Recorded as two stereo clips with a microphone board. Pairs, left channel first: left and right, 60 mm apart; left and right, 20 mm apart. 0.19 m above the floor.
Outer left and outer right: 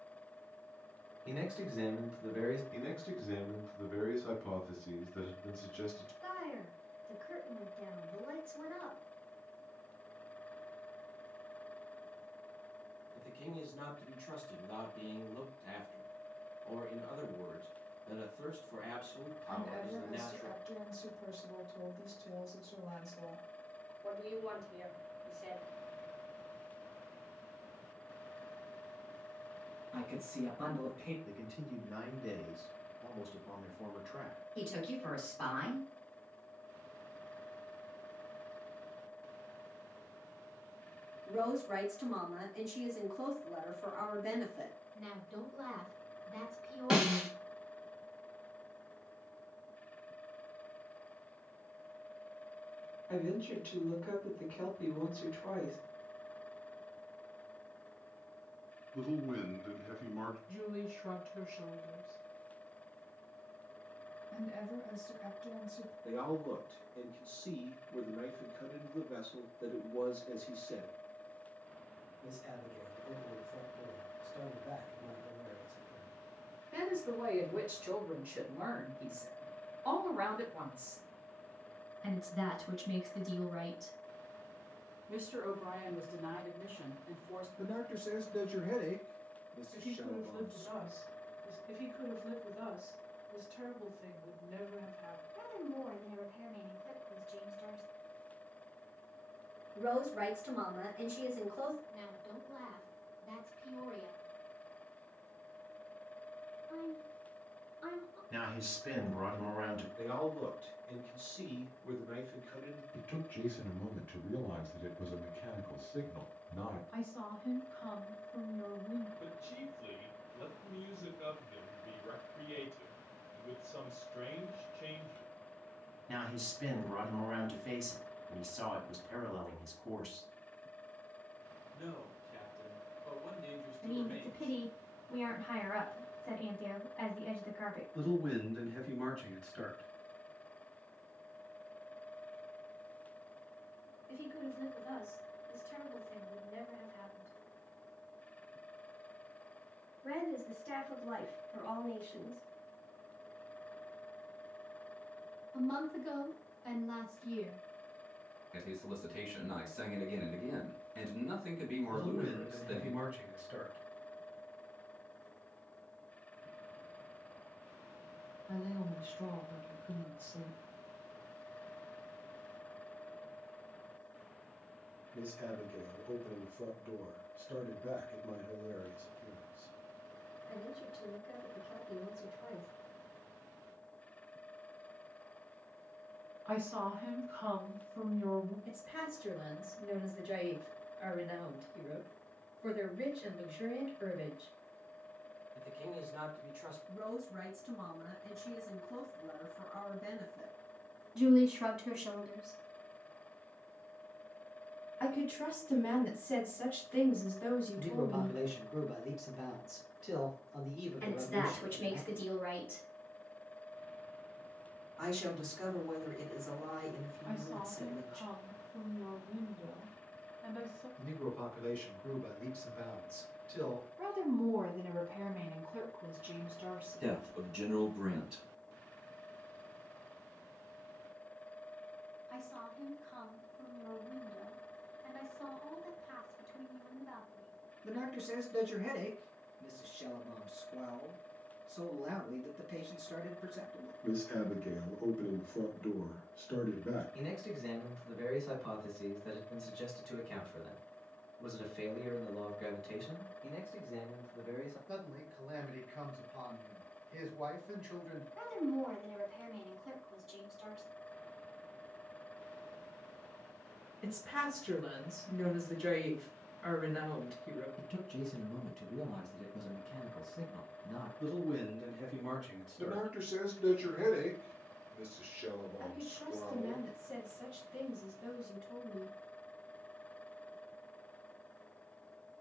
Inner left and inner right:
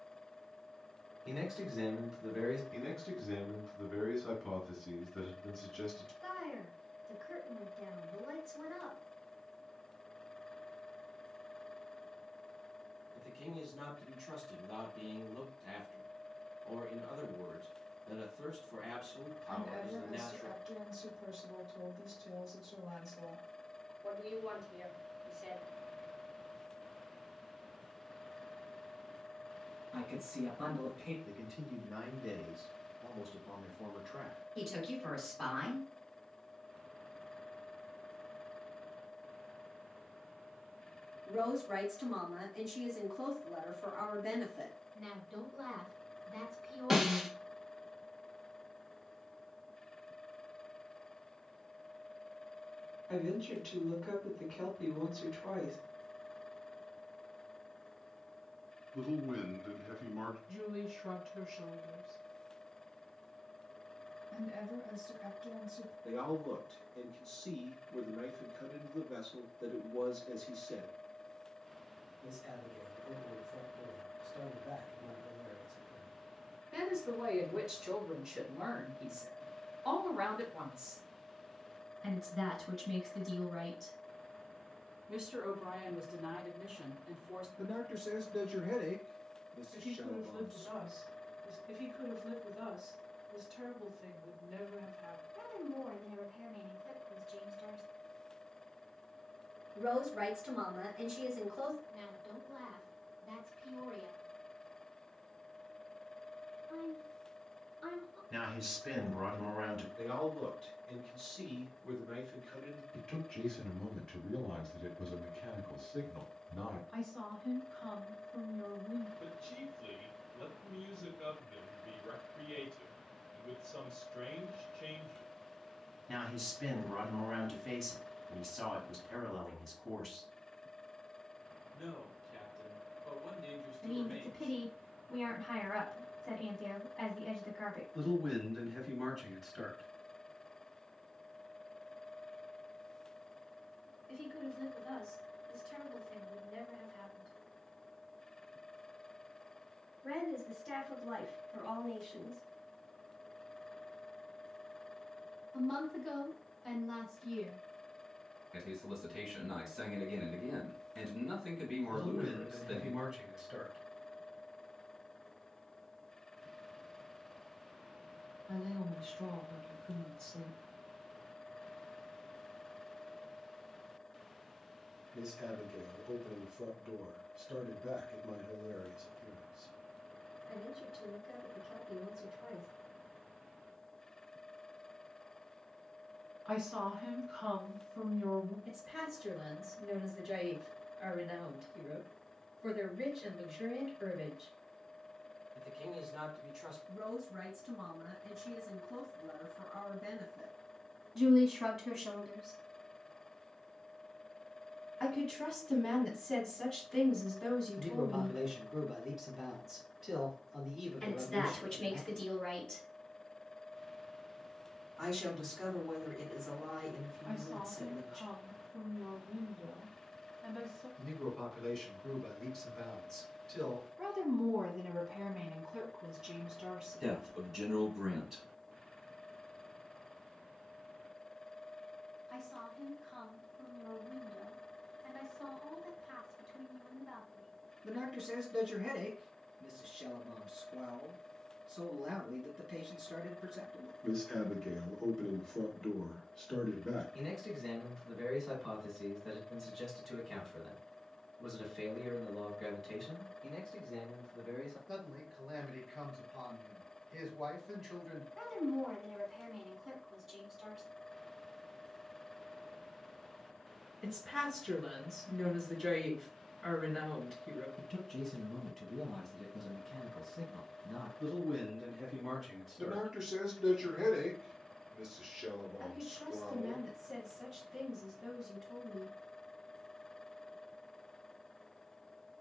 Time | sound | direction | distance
1.2 | a man speaking | 20° right (ahead or behind) | 1.1 m
2.7 | a man speaking | 20° left (ahead or behind) | 1.7 m
6.2 | a woman speaking | 15° left (ahead or behind) | 1.5 m
13.1 | a man speaking | 20° left (ahead or behind) | 1.4 m
19.5 | a woman speaking | centre (ahead or behind) | 1.3 m
24.0 | a woman speaking | centre (ahead or behind) | 1.4 m
29.9 | a man speaking | 5° right (ahead or behind) | 1.8 m
31.2 | a man speaking | 5° right (ahead or behind) | 1.2 m
34.5 | a woman speaking | 10° left (ahead or behind) | 1.5 m
41.3 | a woman speaking | 5° right (ahead or behind) | 1.4 m
45.0 | a woman speaking | 5° right (ahead or behind) | 1.6 m
46.9 | a snare drum | 10° right (ahead or behind) | 0.9 m
53.1 | a woman speaking | 25° left (ahead or behind) | 1.7 m
58.9 | a man speaking | 5° left (ahead or behind) | 1.2 m
60.5 | a woman speaking | centre (ahead or behind) | 1.6 m
64.3 | a woman speaking | 5° right (ahead or behind) | 1.9 m
66.0 | a man speaking | 25° left (ahead or behind) | 1.1 m
72.2 | a man speaking | 15° left (ahead or behind) | 1.8 m
76.7 | a woman speaking | 25° right (ahead or behind) | 1.3 m
82.0 | a woman speaking | centre (ahead or behind) | 1.8 m
85.1 | a woman speaking | 25° right (ahead or behind) | 1.2 m
87.6 | a man speaking | 20° left (ahead or behind) | 1.0 m
89.7 | a woman speaking | 30° right (ahead or behind) | 1.3 m
91.7 | a woman speaking | 20° right (ahead or behind) | 1.3 m
95.3 | a woman speaking | 10° right (ahead or behind) | 1.0 m
99.8 | a woman speaking | 20° right (ahead or behind) | 1.1 m
101.9 | a woman speaking | 5° left (ahead or behind) | 1.3 m
106.7 | a woman speaking | 20° left (ahead or behind) | 1.1 m
108.3 | a man speaking | centre (ahead or behind) | 1.6 m
110.0 | a man speaking | 30° left (ahead or behind) | 1.8 m
112.9 | a man speaking | 30° left (ahead or behind) | 1.5 m
116.9 | a woman speaking | 25° left (ahead or behind) | 1.1 m
119.2 | a man speaking | 40° left (ahead or behind) | 1.6 m
126.1 | a man speaking | 5° left (ahead or behind) | 1.3 m
131.7 | a man speaking | 10° left (ahead or behind) | 1.4 m
133.8 | a woman speaking | 25° left (ahead or behind) | 1.1 m
137.9 | a man speaking | 15° left (ahead or behind) | 1.4 m
144.1 | a woman speaking | 40° left (ahead or behind) | 1.5 m
150.0 | a woman speaking | 20° left (ahead or behind) | 1.3 m
155.5 | a woman speaking | 10° left (ahead or behind) | 1.0 m
158.5 | a man speaking | 5° right (ahead or behind) | 1.8 m
161.9 | a man speaking | 25° right (ahead or behind) | 1.1 m
168.5 | a woman speaking | 35° left (ahead or behind) | 1.9 m
175.1 | a man speaking | 25° right (ahead or behind) | 1.3 m
180.5 | a woman speaking | 10° right (ahead or behind) | 1.7 m
186.4 | a woman speaking | 35° right (ahead or behind) | 1.4 m
188.7 | a woman speaking | 15° right (ahead or behind) | 1.2 m
195.6 | a man speaking | 25° right (ahead or behind) | 1.2 m
196.9 | a woman speaking | centre (ahead or behind) | 1.8 m
201.2 | a woman speaking | 10° right (ahead or behind) | 1.1 m
205.0 | a woman speaking | 30° left (ahead or behind) | 1.3 m
207.8 | a man speaking | 5° right (ahead or behind) | 1.4 m
211.0 | a woman speaking | 35° left (ahead or behind) | 1.6 m
215.0 | a woman speaking | 10° left (ahead or behind) | 1.4 m
217.2 | a woman speaking | 10° right (ahead or behind) | 1.3 m
221.0 | a man speaking | 25° left (ahead or behind) | 1.3 m
224.0 | a woman speaking | 25° right (ahead or behind) | 1.5 m
227.0 | a man speaking | 10° right (ahead or behind) | 1.2 m
232.3 | a woman speaking | 5° left (ahead or behind) | 1.2 m
237.8 | a man speaking | 5° left (ahead or behind) | 1.9 m
244.0 | a man speaking | 25° left (ahead or behind) | 1.0 m
247.1 | a man speaking | 10° left (ahead or behind) | 1.3 m
253.4 | a man speaking | 35° left (ahead or behind) | 1.3 m
254.9 | a man speaking | 15° right (ahead or behind) | 1.1 m
258.4 | a woman speaking | 5° right (ahead or behind) | 1.3 m
264.0 | a woman speaking | 10° left (ahead or behind) | 1.7 m
267.8 | a man speaking | 15° left (ahead or behind) | 1.4 m
271.2 | a man speaking | 5° right (ahead or behind) | 1.2 m
272.8 | a man speaking | 20° right (ahead or behind) | 1.6 m
275.8 | a woman speaking | 15° right (ahead or behind) | 1.2 m